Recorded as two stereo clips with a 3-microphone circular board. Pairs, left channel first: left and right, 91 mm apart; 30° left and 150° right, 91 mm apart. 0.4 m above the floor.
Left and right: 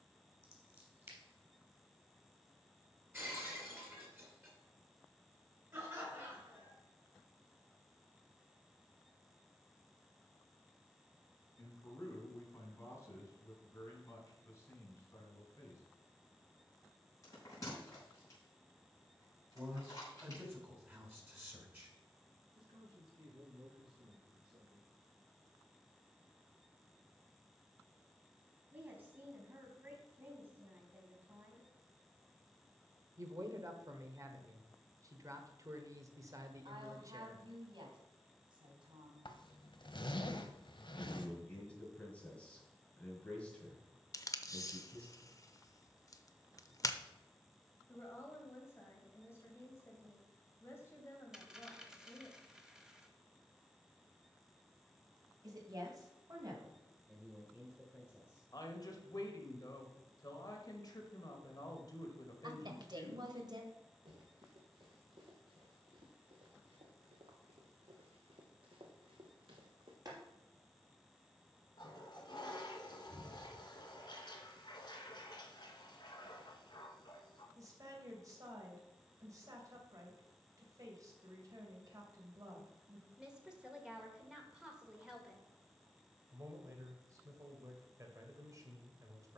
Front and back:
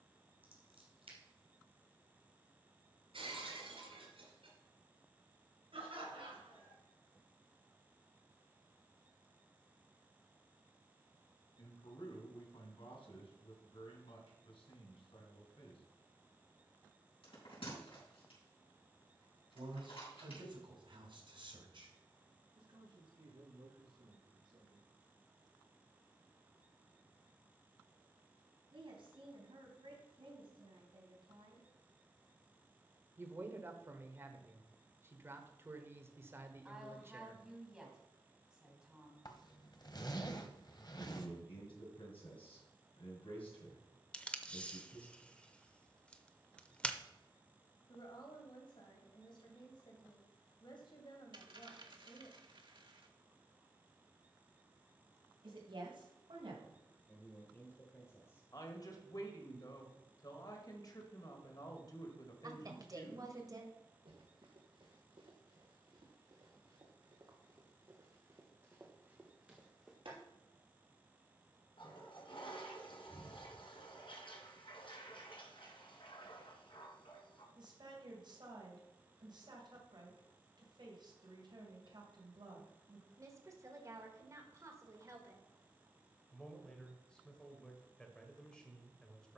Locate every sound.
0.4 s scissors: 150° right, 3.5 m
3.1 s breaking glass: 155° right, 2.5 m
5.7 s laughter: 150° right, 4 m
11.6 s a man speaking: 35° left, 3 m
17.2 s a bell: 35° left, 5 m
19.6 s a man speaking: 155° right, 3 m
22.6 s a man speaking: 120° right, 4.5 m
28.7 s a woman speaking: 155° right, 3.5 m
33.2 s a man speaking: 105° right, 1.2 m
36.6 s a woman speaking: 70° right, 3 m
39.2 s a zipper: 65° left, 1.0 m
40.9 s a man speaking: 20° left, 5 m
44.1 s tape being pulled: 100° left, 0.7 m
47.9 s a woman speaking: 35° left, 2.5 m
51.3 s a dropped coin: 170° right, 1.2 m
55.4 s a woman speaking: 135° right, 2.5 m
57.1 s a man speaking: 20° right, 1.6 m
58.5 s a woman speaking: 60° left, 1.7 m
62.4 s a woman speaking: 110° right, 1.7 m
64.0 s running footsteps: 120° right, 4 m; by 70.0 s 65° right, 1.9 m
70.0 s boiling: 135° right, 3.5 m
71.8 s a toilet flushing: 55° left, 1.8 m
77.5 s a woman speaking: 135° right, 2.5 m
83.2 s a woman speaking: 165° right, 1.6 m
86.3 s a man speaking: 50° right, 1.7 m